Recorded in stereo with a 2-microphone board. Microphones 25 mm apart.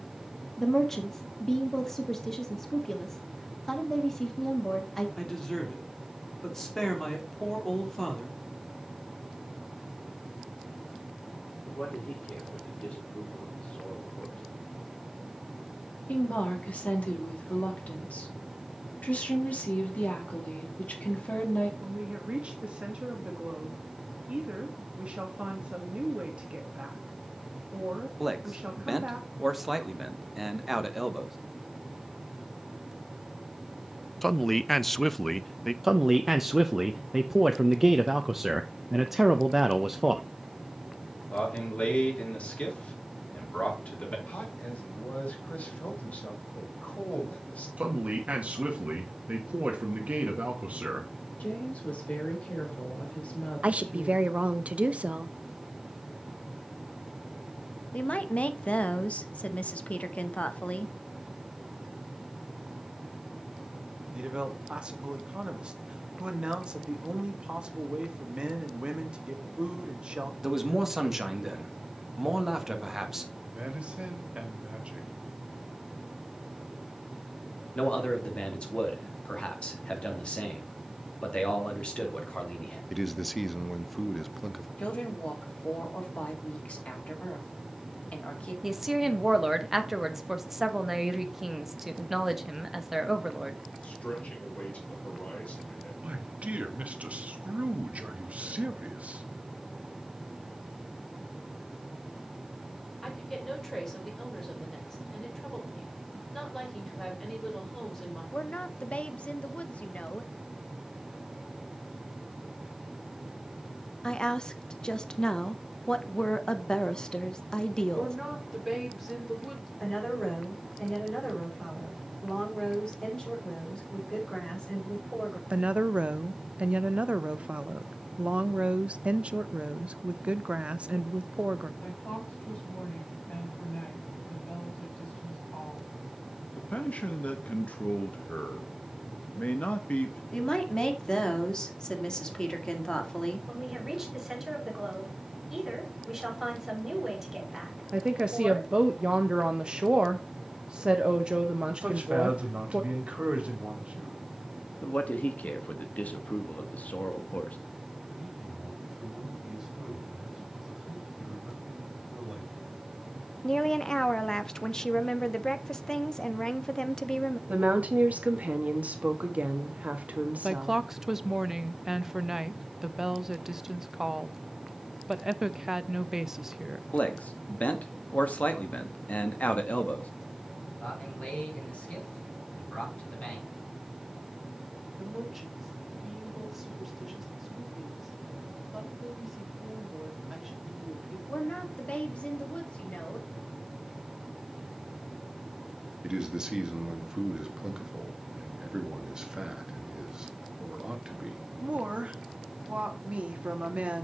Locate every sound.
0.6 s a woman speaking: 15° left (ahead or behind), 1.2 m
5.2 s a man speaking: 20° left (ahead or behind), 3 m
11.7 s a man speaking: 70° left (ahead or behind), 3 m
16.1 s a woman speaking: 75° left (ahead or behind), 2.5 m
21.8 s a woman speaking: 50° right (ahead or behind), 1.4 m
28.2 s a man speaking: 5° right (ahead or behind), 1.0 m
34.2 s a man speaking: 10° left (ahead or behind), 0.5 m
35.8 s a man speaking: 10° right (ahead or behind), 0.5 m
41.3 s a man speaking: 65° left (ahead or behind), 3 m
44.3 s a man speaking: 85° left, 3.5 m
47.8 s a man speaking: 65° right (ahead or behind), 1.5 m
51.4 s a woman speaking: 65° left (ahead or behind), 3.5 m
53.6 s a woman speaking: 60° right (ahead or behind), 0.8 m
57.9 s a woman speaking: 65° left (ahead or behind), 0.9 m
64.1 s a man speaking: 40° right (ahead or behind), 1.5 m
70.4 s a man speaking: 15° right (ahead or behind), 1.6 m
73.4 s a man speaking: 45° right (ahead or behind), 2 m
77.7 s a man speaking: 45° left (ahead or behind), 2.5 m
82.9 s a man speaking: centre (ahead or behind), 0.7 m
84.8 s a woman speaking: 65° left (ahead or behind), 3 m
88.6 s a woman speaking: 10° right (ahead or behind), 1.2 m
93.8 s a man speaking: 65° left (ahead or behind), 4.5 m
96.0 s a man speaking: 70° right (ahead or behind), 1.2 m
103.0 s a woman speaking: 15° left (ahead or behind), 4 m
108.3 s a woman speaking: 55° left (ahead or behind), 1.0 m
114.0 s a woman speaking: 30° left (ahead or behind), 0.7 m
117.9 s a woman speaking: 10° left (ahead or behind), 3.5 m
119.8 s a woman speaking: 30° left (ahead or behind), 4 m
125.5 s a woman speaking: 50° right (ahead or behind), 0.5 m
131.8 s a woman speaking: 70° left (ahead or behind), 5.5 m
136.6 s a man speaking: 65° left (ahead or behind), 0.8 m
140.3 s a woman speaking: 35° left (ahead or behind), 1.9 m
143.5 s a woman speaking: 10° right (ahead or behind), 4 m
147.9 s a woman speaking: 35° right (ahead or behind), 0.7 m
151.8 s a man speaking: 55° right (ahead or behind), 2.5 m
154.8 s a man speaking: 80° left, 1.1 m
158.1 s a man speaking: 10° right (ahead or behind), 4 m
163.4 s a woman speaking: 25° left (ahead or behind), 0.7 m
167.5 s a woman speaking: 75° right (ahead or behind), 1.4 m
170.4 s a woman speaking: 15° right (ahead or behind), 0.6 m
176.9 s a man speaking: 75° left (ahead or behind), 1.4 m
180.8 s a man speaking: 60° left (ahead or behind), 6 m
184.9 s a woman speaking: 5° right (ahead or behind), 2.5 m
191.3 s a woman speaking: 55° left (ahead or behind), 2.5 m
196.0 s a man speaking: 30° right (ahead or behind), 1.8 m
201.6 s a woman speaking: 60° right (ahead or behind), 1.5 m